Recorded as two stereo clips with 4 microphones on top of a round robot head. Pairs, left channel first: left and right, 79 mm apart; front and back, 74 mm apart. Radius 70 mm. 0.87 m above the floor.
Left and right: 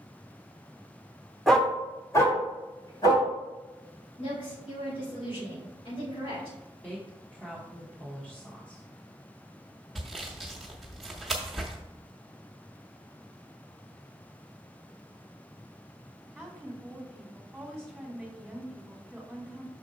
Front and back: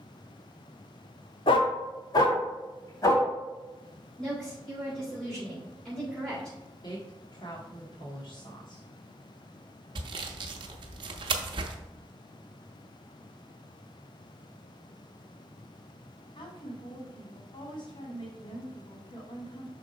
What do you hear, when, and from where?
1.5 s a dog barking: 5° left, 1.1 m; by 3.3 s 55° left, 3 m
4.2 s a woman speaking: 85° left, 3 m
6.8 s a woman speaking: 20° left, 1.8 m
9.9 s sawing: straight behind, 0.6 m
16.4 s a woman speaking: 5° left, 2 m